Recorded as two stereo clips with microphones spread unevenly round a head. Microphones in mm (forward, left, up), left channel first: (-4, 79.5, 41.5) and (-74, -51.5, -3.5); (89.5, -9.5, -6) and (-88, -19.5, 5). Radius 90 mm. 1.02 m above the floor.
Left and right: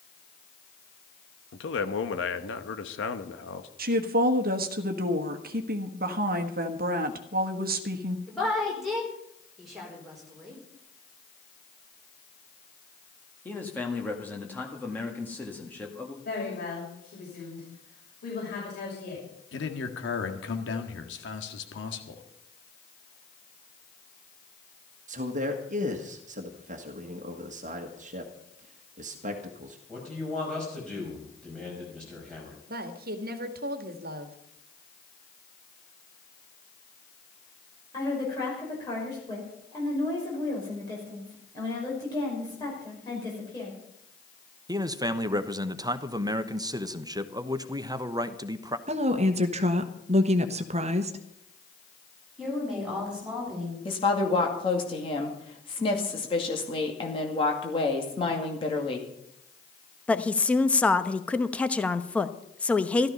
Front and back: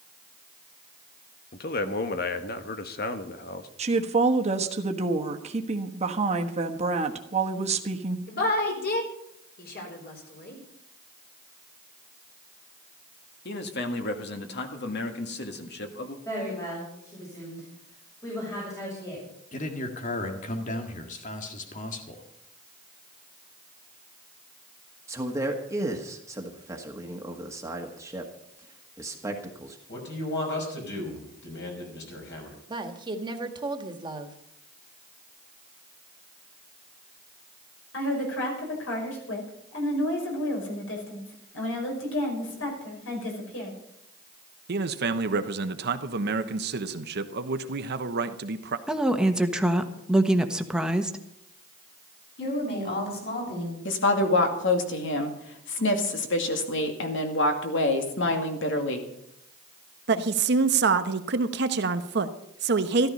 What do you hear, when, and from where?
1.5 s a man speaking: 40° left, 1.2 m
3.8 s a woman speaking: 120° right, 1.3 m
8.3 s a woman speaking: 30° right, 4 m
13.4 s a man speaking: 25° right, 1.8 m
16.2 s a woman speaking: 75° left, 6 m
19.5 s a man speaking: 55° left, 1.8 m
25.1 s a man speaking: 105° right, 1.5 m
29.9 s a man speaking: 25° right, 5 m
32.7 s a woman speaking: 110° right, 1.6 m
37.9 s a woman speaking: 10° right, 5.5 m
44.7 s a man speaking: 160° right, 1.1 m
48.9 s a woman speaking: 90° right, 1.2 m
52.4 s a woman speaking: 30° right, 7 m
53.9 s a woman speaking: 5° right, 2 m
60.1 s a woman speaking: 145° left, 0.9 m